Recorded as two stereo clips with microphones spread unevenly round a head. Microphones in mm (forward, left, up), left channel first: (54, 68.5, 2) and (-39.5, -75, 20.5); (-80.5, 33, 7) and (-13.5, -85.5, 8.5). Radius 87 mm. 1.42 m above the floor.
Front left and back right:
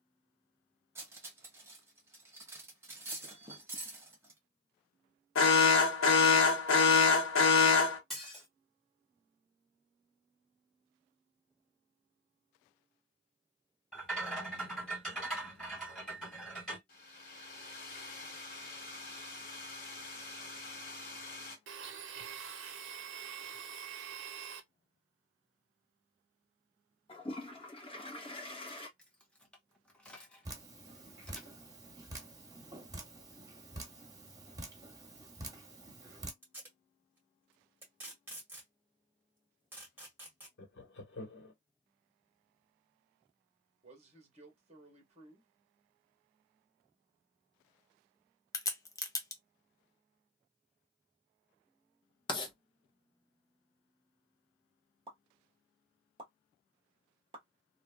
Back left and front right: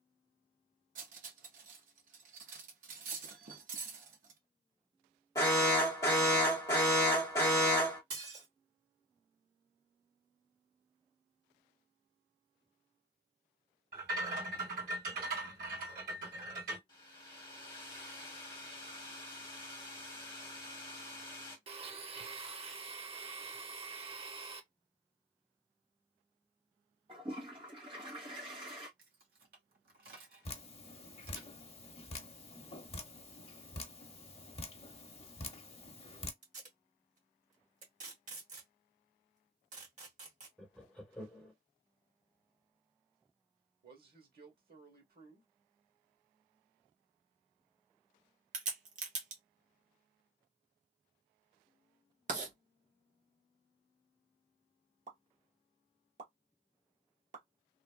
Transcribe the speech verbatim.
Was his guilt thoroughly proved?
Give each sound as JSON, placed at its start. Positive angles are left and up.
{"t": 0.9, "sound": "cutlery clinking", "azimuth_deg": -50, "distance_m": 1.0}
{"t": 5.3, "sound": "an alarm", "azimuth_deg": 45, "distance_m": 1.3}
{"t": 8.1, "sound": "dishes clattering", "azimuth_deg": -30, "distance_m": 1.9}
{"t": 13.9, "sound": "a rattle", "azimuth_deg": -30, "distance_m": 2.5}
{"t": 16.9, "sound": "a hair dryer", "azimuth_deg": 75, "distance_m": 1.3}
{"t": 21.7, "sound": "a blender", "azimuth_deg": -105, "distance_m": 0.7}
{"t": 27.1, "sound": "a toilet flushing", "azimuth_deg": -5, "distance_m": 1.1}
{"t": 29.0, "sound": "keys jangling", "azimuth_deg": -30, "distance_m": 1.0}
{"t": 30.4, "sound": "dripping", "azimuth_deg": 165, "distance_m": 0.7}
{"t": 36.4, "sound": "tape being pulled", "azimuth_deg": -50, "distance_m": 1.8}
{"t": 40.6, "sound": "laughter", "azimuth_deg": 35, "distance_m": 1.4}
{"t": 43.8, "sound": "a man speaking", "azimuth_deg": -70, "distance_m": 1.6}
{"t": 48.5, "sound": "a crack", "azimuth_deg": -10, "distance_m": 0.8}
{"t": 52.3, "sound": "writing", "azimuth_deg": -10, "distance_m": 1.0}
{"t": 55.1, "sound": "a pop", "azimuth_deg": -70, "distance_m": 1.0}